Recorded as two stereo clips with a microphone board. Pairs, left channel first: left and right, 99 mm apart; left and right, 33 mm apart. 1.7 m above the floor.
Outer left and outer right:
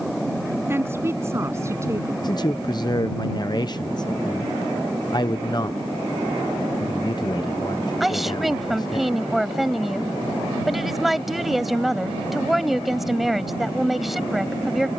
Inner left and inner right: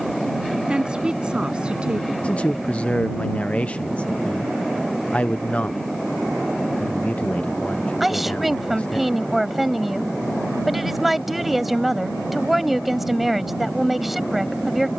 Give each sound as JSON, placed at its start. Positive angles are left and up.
{"t": 0.7, "sound": "a woman speaking", "side_deg": -25}
{"t": 2.2, "sound": "a man speaking", "side_deg": 45}
{"t": 8.0, "sound": "a woman speaking", "side_deg": 0}